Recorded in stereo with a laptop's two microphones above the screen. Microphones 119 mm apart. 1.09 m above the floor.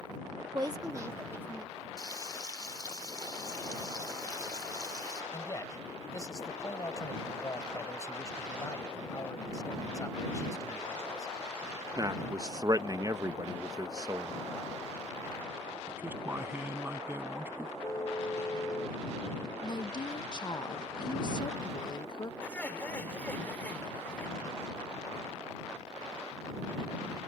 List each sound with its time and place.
0.5 s a woman speaking: 35° right (ahead or behind); by 1.8 s 15° right (ahead or behind)
2.0 s frying: 30° left (ahead or behind)
5.3 s a man speaking: 30° left (ahead or behind)
12.0 s a man speaking: 30° right (ahead or behind)
15.9 s a man speaking: 15° right (ahead or behind)
17.8 s a car horn: 25° left (ahead or behind)
19.6 s a woman speaking: 35° left (ahead or behind)
22.4 s laughter: 15° left (ahead or behind)